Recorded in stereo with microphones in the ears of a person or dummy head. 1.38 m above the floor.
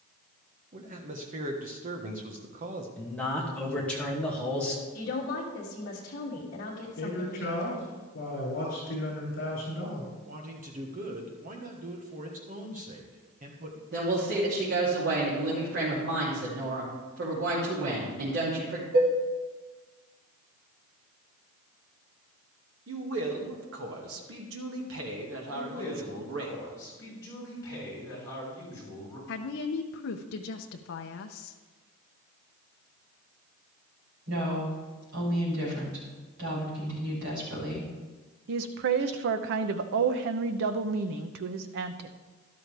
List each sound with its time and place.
0.7 s a man speaking: 40° right (ahead or behind), 1.4 m
3.0 s a man speaking: 10° left (ahead or behind), 2 m
5.0 s a woman speaking: 55° left (ahead or behind), 2.5 m
7.0 s a man speaking: 60° left (ahead or behind), 6 m
10.3 s a man speaking: 40° right (ahead or behind), 1.5 m
13.9 s a woman speaking: 80° right, 3 m
18.9 s dishes clattering: 80° right, 2 m
22.9 s a man speaking: 80° right, 2.5 m
25.5 s a man speaking: 20° left (ahead or behind), 5 m
29.3 s a woman speaking: 75° left (ahead or behind), 0.7 m
34.3 s a woman speaking: 65° right (ahead or behind), 6.5 m
38.5 s a woman speaking: 70° right (ahead or behind), 0.9 m